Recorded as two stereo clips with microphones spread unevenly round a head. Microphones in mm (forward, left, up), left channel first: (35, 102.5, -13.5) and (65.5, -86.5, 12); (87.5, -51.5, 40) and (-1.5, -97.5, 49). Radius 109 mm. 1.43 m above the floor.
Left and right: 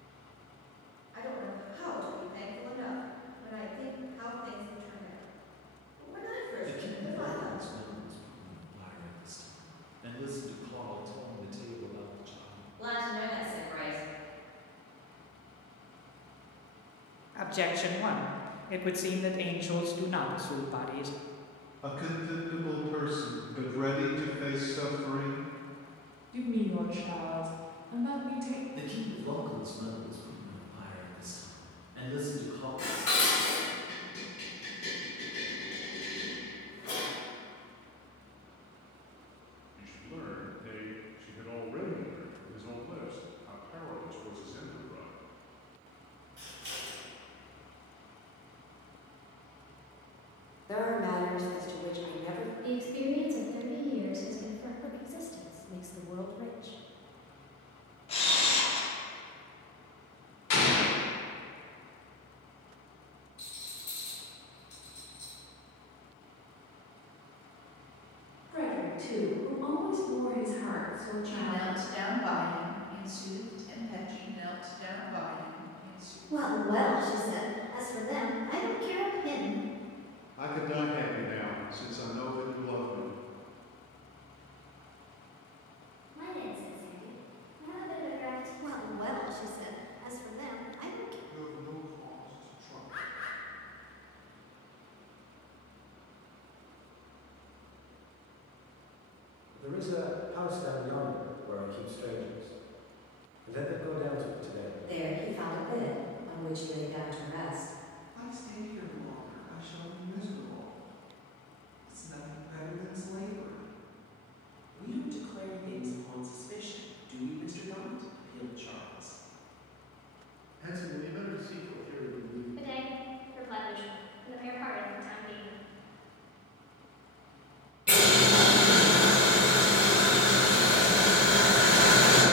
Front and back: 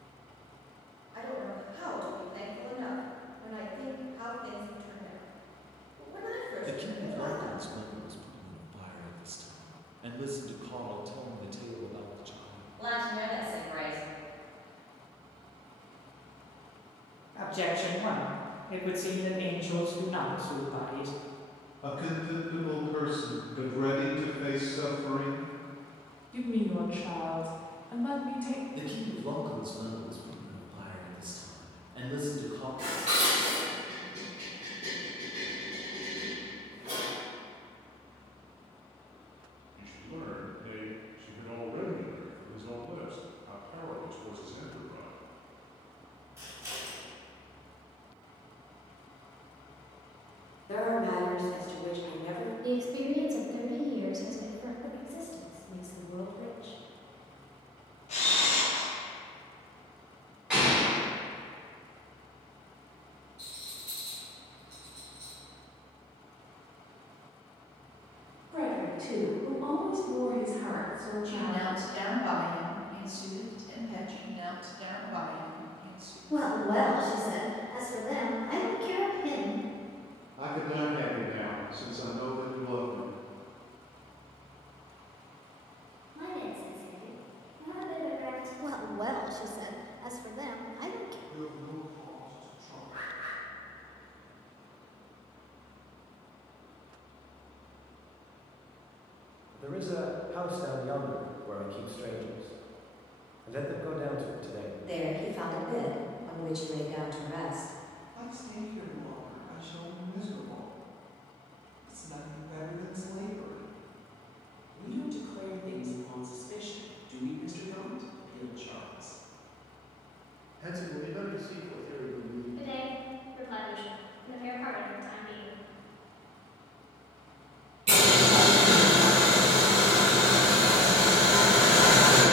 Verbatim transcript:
I don't know how to be thankful enough when I think how things have turned out. But when I first the king of Ireland's mother was put in the fire at this time, and listened to Carl telling the tale about the child. Glad to know that, said Bryce. Objection one. It would seem that angels do not assume bodies. A condemnable person, but ready to face suffering. Give me your child, and let me take... The king of Vulcan's mother was put in the fire at this time, and listened to Carl. And she learned, nay, she had already learned from his own lips, how powerless was his enterprise. There are matters as to which I never... The experience of thirty years has been for her existence makes the world rich. Frederick, too, who always wore his heart searching out. Knelt down by him, and soothed and petting, knelt down by him, and soothed. Well, well, she said, as for them, I don't care a pin. I could not have you now, since I know that you love me. My name says Harry. I have a bit of a right. Well, well, she said, as for them, I don't care. You have no cause to trouble. There is a house down yonder where I keep strangers. And let them go down to it today. There he found a bed on which he lay down to rest. I stay here longer. I shall be miserable. It's nothing better than slavery. We don't declare things upon suspicion, do we, Mister Gaunt? appealed Charles. Hanson, will you better see what theory would lead? Good day, replied Bishop, and the fair pardon for the time being.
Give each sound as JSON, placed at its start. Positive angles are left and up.
{"t": 1.1, "sound": "a woman speaking", "azimuth_deg": -120, "distance_m": 1.4}
{"t": 6.7, "sound": "a man speaking", "azimuth_deg": -140, "distance_m": 0.5}
{"t": 12.8, "sound": "a woman speaking", "azimuth_deg": -135, "distance_m": 1.7}
{"t": 17.4, "sound": "a man speaking", "azimuth_deg": 60, "distance_m": 0.6}
{"t": 21.8, "sound": "a man speaking", "azimuth_deg": 15, "distance_m": 0.8}
{"t": 26.3, "sound": "a woman speaking", "azimuth_deg": -50, "distance_m": 1.1}
{"t": 28.7, "sound": "a man speaking", "azimuth_deg": -115, "distance_m": 1.2}
{"t": 32.8, "sound": "dishes clattering", "azimuth_deg": 160, "distance_m": 1.5}
{"t": 39.8, "sound": "a man speaking", "azimuth_deg": -175, "distance_m": 0.7}
{"t": 46.4, "sound": "scissors", "azimuth_deg": -95, "distance_m": 1.7}
{"t": 50.7, "sound": "a woman speaking", "azimuth_deg": 25, "distance_m": 1.2}
{"t": 52.6, "sound": "a woman speaking", "azimuth_deg": -100, "distance_m": 0.9}
{"t": 54.8, "sound": "a woman speaking", "azimuth_deg": 25, "distance_m": 0.8}
{"t": 58.1, "sound": "a camera shutter", "azimuth_deg": 35, "distance_m": 0.8}
{"t": 60.5, "sound": "an explosion", "azimuth_deg": 120, "distance_m": 0.9}
{"t": 63.4, "sound": "a rattle", "azimuth_deg": 160, "distance_m": 1.8}
{"t": 68.5, "sound": "a woman speaking", "azimuth_deg": 145, "distance_m": 1.4}
{"t": 71.2, "sound": "a woman speaking", "azimuth_deg": 10, "distance_m": 1.8}
{"t": 74.1, "sound": "a woman speaking", "azimuth_deg": -130, "distance_m": 0.9}
{"t": 76.3, "sound": "a woman speaking", "azimuth_deg": -50, "distance_m": 1.2}
{"t": 80.4, "sound": "a man speaking", "azimuth_deg": 155, "distance_m": 0.7}
{"t": 86.2, "sound": "a woman speaking", "azimuth_deg": -140, "distance_m": 1.7}
{"t": 88.6, "sound": "a woman speaking", "azimuth_deg": -100, "distance_m": 0.6}
{"t": 91.3, "sound": "a man speaking", "azimuth_deg": -140, "distance_m": 1.4}
{"t": 92.9, "sound": "a bird", "azimuth_deg": 80, "distance_m": 0.8}
{"t": 99.5, "sound": "a man speaking", "azimuth_deg": -75, "distance_m": 1.1}
{"t": 104.8, "sound": "a woman speaking", "azimuth_deg": -65, "distance_m": 1.6}
{"t": 108.2, "sound": "a woman speaking", "azimuth_deg": -125, "distance_m": 1.4}
{"t": 114.7, "sound": "a woman speaking", "azimuth_deg": 20, "distance_m": 1.7}
{"t": 120.6, "sound": "a man speaking", "azimuth_deg": -100, "distance_m": 1.1}
{"t": 122.6, "sound": "a woman speaking", "azimuth_deg": 15, "distance_m": 1.6}
{"t": 127.9, "sound": "boiling", "azimuth_deg": -165, "distance_m": 1.6}